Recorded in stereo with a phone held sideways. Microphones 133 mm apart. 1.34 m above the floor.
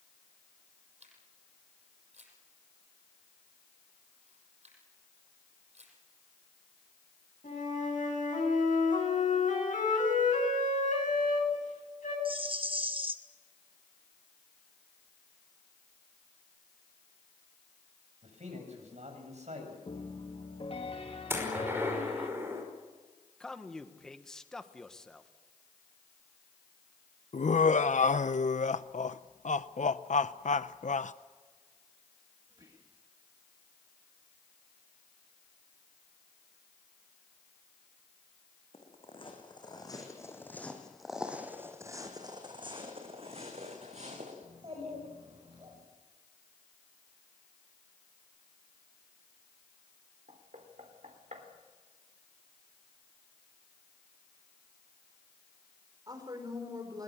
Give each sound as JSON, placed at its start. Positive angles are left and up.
{"t": 1.0, "sound": "a camera shutter", "side_deg": -60, "distance_m": 7.0}
{"t": 7.4, "sound": "a flute", "side_deg": 75, "distance_m": 9.0}
{"t": 12.2, "sound": "a rattle", "side_deg": -40, "distance_m": 1.2}
{"t": 18.2, "sound": "a man speaking", "side_deg": -65, "distance_m": 6.5}
{"t": 19.9, "sound": "a piano", "side_deg": 50, "distance_m": 1.9}
{"t": 21.3, "sound": "a gunshot", "side_deg": -20, "distance_m": 5.5}
{"t": 23.4, "sound": "a man speaking", "side_deg": 5, "distance_m": 1.3}
{"t": 27.3, "sound": "laughter", "side_deg": 70, "distance_m": 0.5}
{"t": 32.5, "sound": "whispering", "side_deg": -30, "distance_m": 1.5}
{"t": 38.7, "sound": "footsteps", "side_deg": 45, "distance_m": 4.5}
{"t": 44.4, "sound": "a child speaking", "side_deg": -40, "distance_m": 5.0}
{"t": 50.3, "sound": "knocking", "side_deg": -60, "distance_m": 3.0}
{"t": 56.1, "sound": "a woman speaking", "side_deg": -30, "distance_m": 4.5}